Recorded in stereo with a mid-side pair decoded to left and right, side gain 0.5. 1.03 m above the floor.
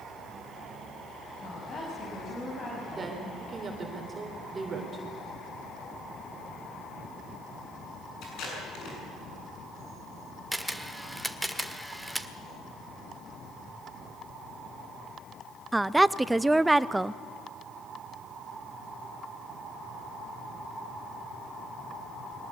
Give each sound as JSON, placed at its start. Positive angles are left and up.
{"t": 1.4, "sound": "a woman speaking", "azimuth_deg": 40, "distance_m": 6.0}
{"t": 3.0, "sound": "a woman speaking", "azimuth_deg": -35, "distance_m": 3.0}
{"t": 8.2, "sound": "tape being pulled", "azimuth_deg": 65, "distance_m": 8.0}
{"t": 10.5, "sound": "a camera shutter", "azimuth_deg": -5, "distance_m": 1.5}
{"t": 15.7, "sound": "a woman speaking", "azimuth_deg": -15, "distance_m": 0.7}